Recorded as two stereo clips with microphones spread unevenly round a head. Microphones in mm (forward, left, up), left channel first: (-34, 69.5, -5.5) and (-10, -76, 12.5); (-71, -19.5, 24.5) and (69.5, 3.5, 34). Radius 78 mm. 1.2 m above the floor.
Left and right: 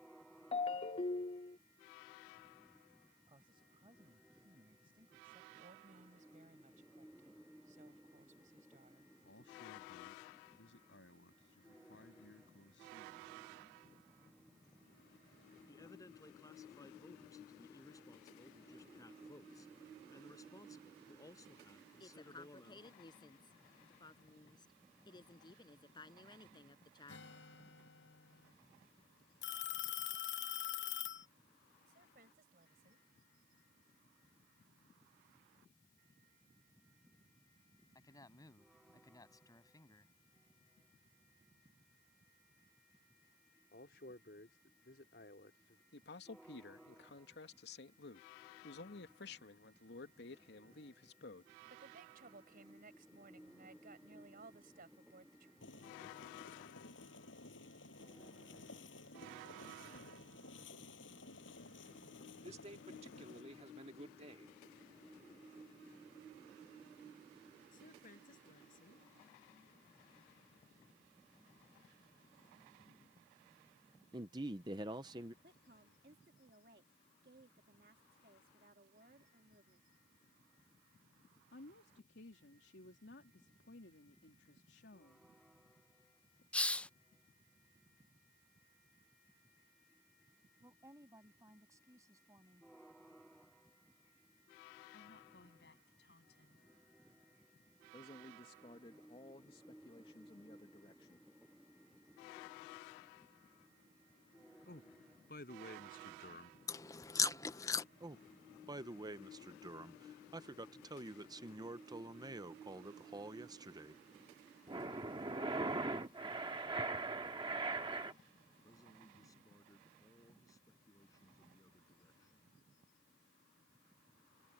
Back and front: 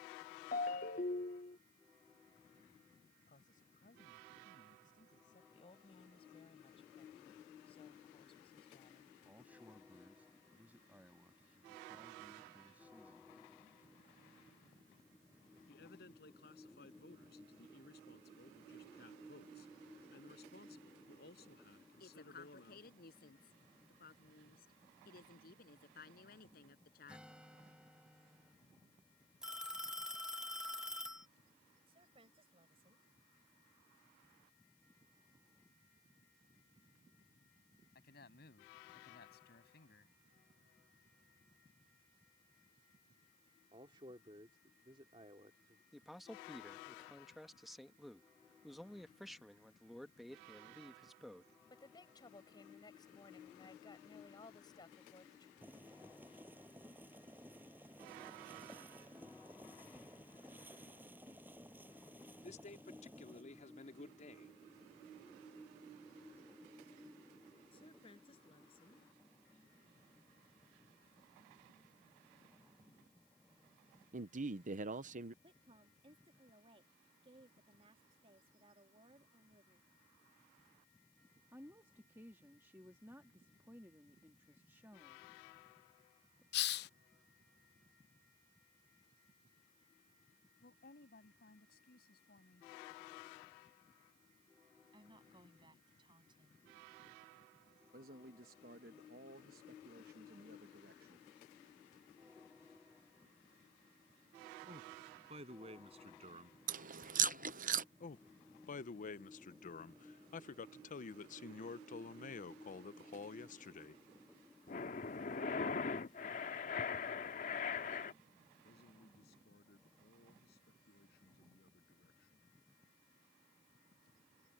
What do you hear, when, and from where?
0.5 s a ringtone: 150° left
3.3 s a man speaking: 135° right
5.5 s a woman speaking: 115° right
9.2 s a man speaking: 90° left
15.7 s a man speaking: 170° left
22.0 s a woman speaking: 160° left
27.1 s a guitar: 90° left
29.4 s a phone ringing: 95° left
31.9 s a woman speaking: 45° right
38.0 s a man speaking: 165° left
43.7 s a man speaking: 70° left
45.9 s a man speaking: 100° left
51.7 s a woman speaking: 105° right
55.6 s boiling: 85° left
62.4 s a man speaking: 130° right
67.7 s a woman speaking: 135° left
74.1 s a man speaking: 15° right
75.4 s a woman speaking: 45° right
81.5 s a woman speaking: 85° left
86.5 s a hiss: straight behind
90.6 s a woman speaking: 150° right
94.9 s a woman speaking: 70° left
97.9 s a man speaking: 40° left
104.7 s a man speaking: 60° left
106.7 s chewing: 35° left
108.0 s a man speaking: 145° right
114.7 s breathing: 135° right
118.6 s a man speaking: 165° left